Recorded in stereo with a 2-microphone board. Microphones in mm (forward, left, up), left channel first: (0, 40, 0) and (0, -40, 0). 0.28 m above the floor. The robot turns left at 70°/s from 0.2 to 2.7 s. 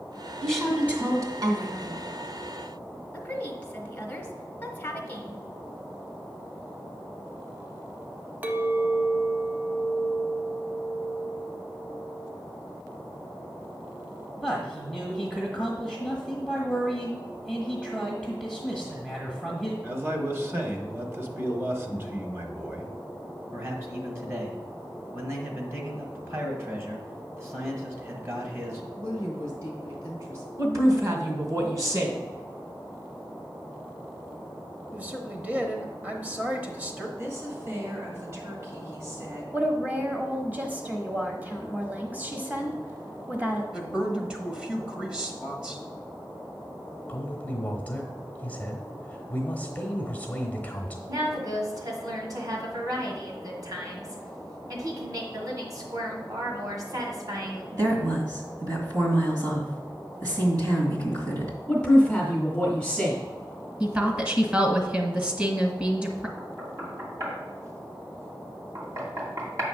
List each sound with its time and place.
0.4 s a woman speaking: 15° left, 2 m; by 2.1 s 100° right, 2 m
3.1 s a woman speaking: 20° left (ahead or behind), 1.3 m
8.4 s a clink: 20° right (ahead or behind), 0.8 m
14.4 s a man speaking: 5° right (ahead or behind), 1.3 m
19.8 s a man speaking: 30° right (ahead or behind), 1.1 m
23.5 s a man speaking: 35° right (ahead or behind), 1.6 m
29.0 s a woman speaking: 45° right (ahead or behind), 3 m
30.6 s a woman speaking: 40° right (ahead or behind), 1.7 m
34.9 s a man speaking: 20° right (ahead or behind), 1.0 m
37.2 s a woman speaking: 35° right (ahead or behind), 1.8 m
39.5 s a woman speaking: 20° right (ahead or behind), 1.3 m
43.7 s a woman speaking: 10° right (ahead or behind), 1.3 m
47.1 s a man speaking: 20° left (ahead or behind), 1.0 m
51.1 s a woman speaking: 50° right (ahead or behind), 2.0 m
57.7 s a woman speaking: 50° right (ahead or behind), 2 m
61.7 s a woman speaking: 10° left (ahead or behind), 1.5 m
63.8 s a woman speaking: 15° right (ahead or behind), 1.4 m
66.4 s knocking: 40° right (ahead or behind), 2.5 m